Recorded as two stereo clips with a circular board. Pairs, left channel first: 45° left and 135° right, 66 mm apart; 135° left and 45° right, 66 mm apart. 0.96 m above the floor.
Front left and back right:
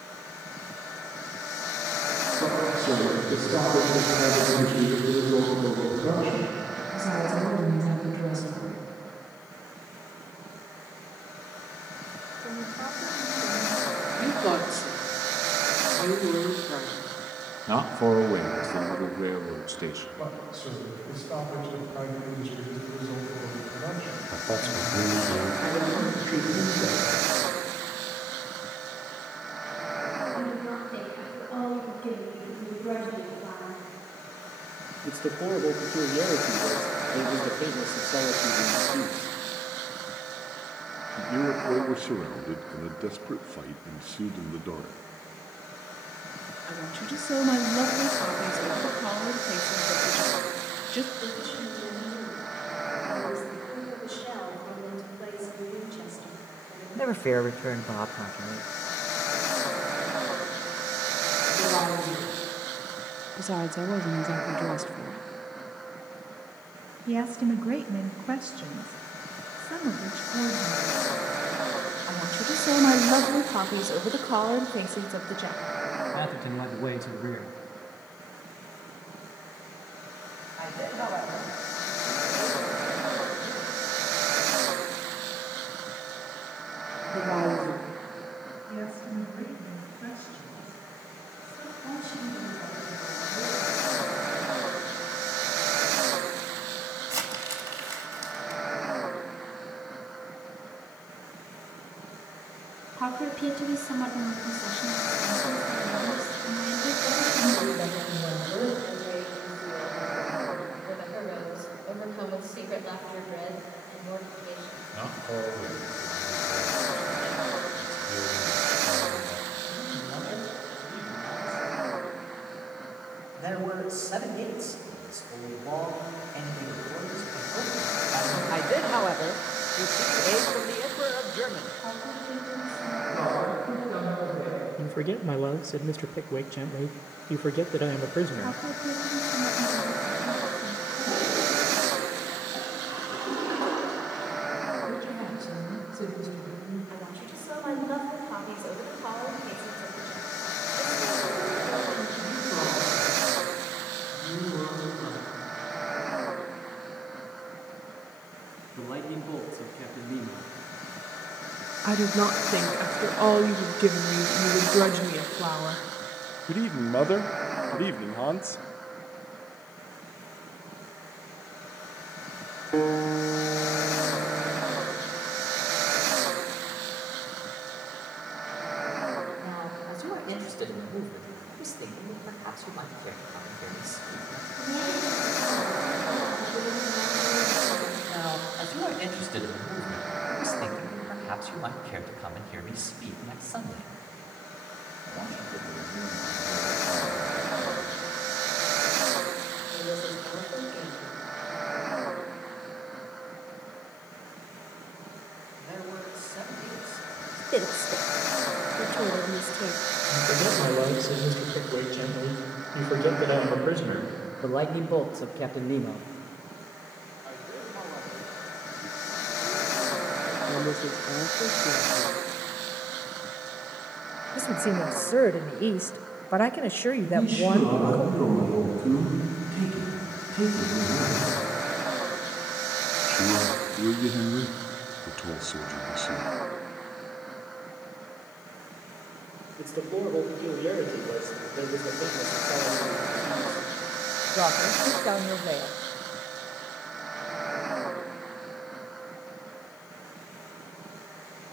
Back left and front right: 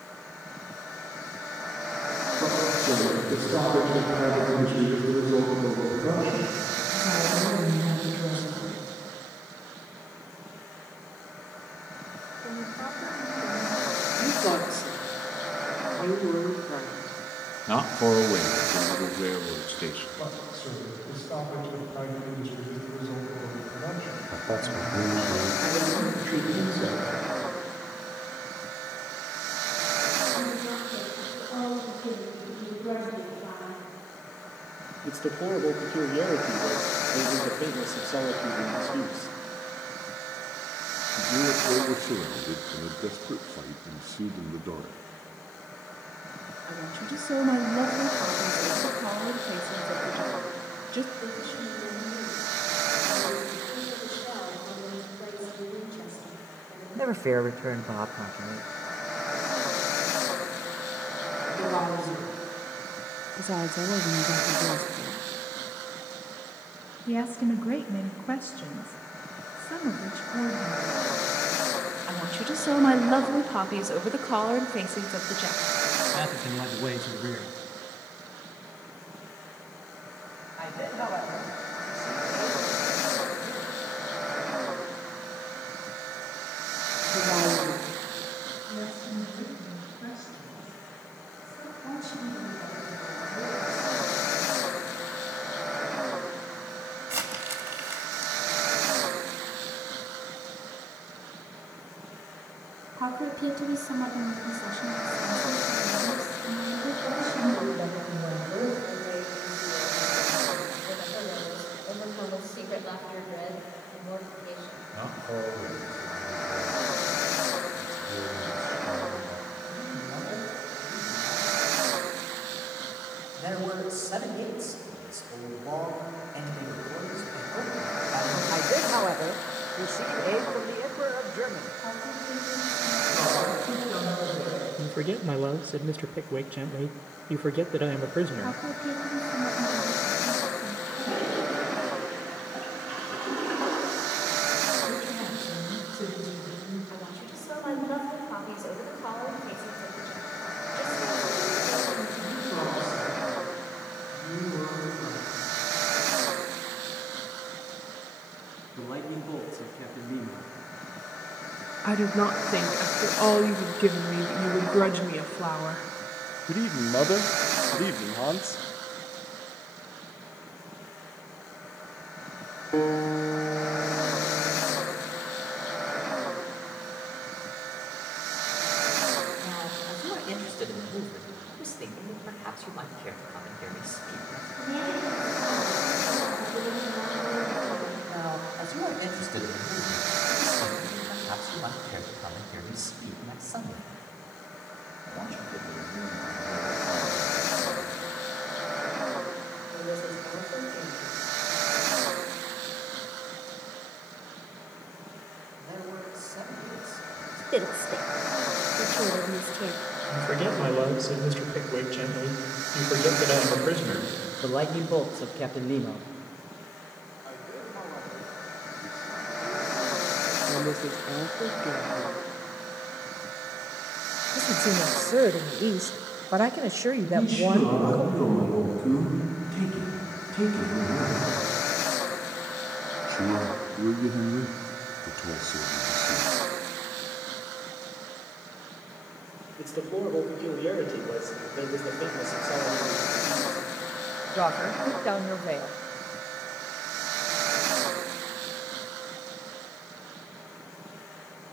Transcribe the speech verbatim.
Not far away is another railroad station. But, sir, the stoppage of private industry is the result of overproduction. That's what we It's the horrible peculiarity that is the faintness of solitude in disputes. Europe were surrounded in a desperate fight ensued in the dark. I want you to sew my lovely copies of the college cases of the job. Just as the children knew. The shell on the place in Winchester. Never fear, returned Bob promptly. Besides, I wasn't exactly dressed for it. He asked him a great many questions, some of which bored him. I want you to sew my lovely poppies over the collar and facings of the jacket. Atherton led the way to the rear. I did, however. He asked him a great many questions. Some also Parker appeared to be somewhat in the possession of his senses and I understood that he was good and very concealed with a pillows, overcome with secret laughter, dread, and mortification. Not far away. There were seven gates. This old wall, and they were closed and open. I did, however, receive aid from the Emperor of Germany. You forget, my love, said Mister Pickwick gently. You forget that I am a prisoner. I did not think, after all you have given me, you would grudge me a flower. Good evening, Mother. Good evening, Hans. Now, as you are interested in the movement, I was thinking that perhaps you might care to come and hear me speak. Now, as you are interested in the movement, perhaps you might care to come and hear me speak next Sunday. I want you to give me a room. This is perfect. There were seven days. Fiddlestick, retorted Miss Kent. You forget, my love, said Mister Pickwick gently. You forget that I am a prisoner. The lightning bolts of Captain Nemo. This is awful. This would seem absurd in the East, but I can assure you that we one. Take it. Take it. Sure. Will you, Henry? The tall soldier. It's the horrible peculiarity was that it was the faintness of solitude. Doctor, put down your veil.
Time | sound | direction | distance
2.4 | a man speaking | 120° right | 9.5 m
6.9 | a woman speaking | 165° right | 8.5 m
12.4 | a woman speaking | straight behind | 2.5 m
14.1 | a woman speaking | 135° left | 2.5 m
17.7 | a man speaking | 160° right | 1.0 m
20.2 | a man speaking | 145° left | 4 m
24.3 | a man speaking | 65° right | 1.5 m
25.6 | a man speaking | 115° right | 9 m
30.3 | a woman speaking | 110° left | 7.5 m
35.0 | a man speaking | 170° left | 1.8 m
41.2 | a man speaking | 60° right | 0.7 m
46.7 | a woman speaking | 45° right | 1.8 m
51.1 | a woman speaking | 140° left | 5 m
57.0 | a man speaking | 10° right | 0.6 m
61.5 | a woman speaking | 110° left | 3 m
63.4 | a woman speaking | 60° right | 0.6 m
67.1 | a woman speaking | 170° left | 1.0 m
72.1 | a woman speaking | 125° right | 1.2 m
76.1 | a man speaking | 40° left | 0.9 m
80.6 | a man speaking | 175° left | 5 m
87.1 | a woman speaking | 90° right | 1.5 m
88.7 | a woman speaking | 115° left | 8 m
91.8 | a woman speaking | 165° left | 9 m
97.1 | crumpling | 100° right | 2.5 m
103.0 | a woman speaking | 60° right | 2.5 m
107.0 | a woman speaking | 75° right | 3.5 m
108.8 | a woman speaking | 100° right | 9.5 m
110.9 | a woman speaking | 150° left | 5 m
114.9 | a man speaking | 75° right | 3.5 m
119.7 | a man speaking | 95° right | 6 m
123.4 | a man speaking | 95° right | 4.5 m
128.5 | a man speaking | 30° right | 0.9 m
131.8 | a woman speaking | 145° left | 6 m
133.1 | a woman speaking | 150° right | 7.5 m
134.8 | a man speaking | 10° left | 0.6 m
138.4 | a woman speaking | 160° right | 1.6 m
140.8 | a toilet flushing | 155° right | 7.5 m
144.9 | a woman speaking | 135° right | 4.5 m
146.9 | a woman speaking | 165° left | 4 m
152.2 | a woman speaking | 140° left | 10 m
158.8 | a man speaking | 105° left | 2.5 m
161.8 | a woman speaking | 175° right | 1.1 m
166.5 | a man speaking | 95° left | 0.5 m
172.7 | a guitar | 130° left | 3 m
179.4 | a man speaking | 150° right | 3 m
184.6 | a woman speaking | 115° right | 10 m
188.1 | a man speaking | 70° right | 2.5 m
195.1 | a man speaking | straight behind | 5.5 m
199.7 | a woman speaking | 130° left | 5 m
205.6 | a man speaking | 65° right | 3 m
207.5 | a woman speaking | 10° left | 0.7 m
210.1 | a man speaking | 130° right | 3 m
214.4 | a man speaking | 85° left | 0.8 m
217.2 | a man speaking | 155° left | 3 m
220.5 | a woman speaking | 60° left | 0.6 m
224.3 | a woman speaking | 10° right | 0.6 m
227.0 | a man speaking | 165° left | 8.5 m
233.1 | a man speaking | 45° right | 1.5 m
239.6 | a man speaking | 170° left | 3.5 m
244.3 | a woman speaking | 160° right | 0.6 m